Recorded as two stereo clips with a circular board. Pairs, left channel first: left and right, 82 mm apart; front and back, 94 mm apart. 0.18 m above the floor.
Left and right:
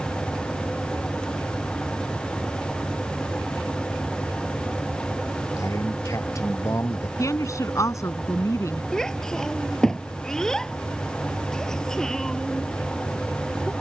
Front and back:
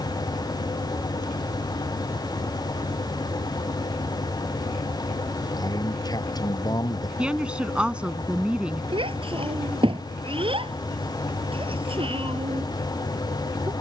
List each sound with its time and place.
5.6 s a man speaking: 40° left
7.2 s a woman speaking: 105° left
8.9 s a child speaking: 170° left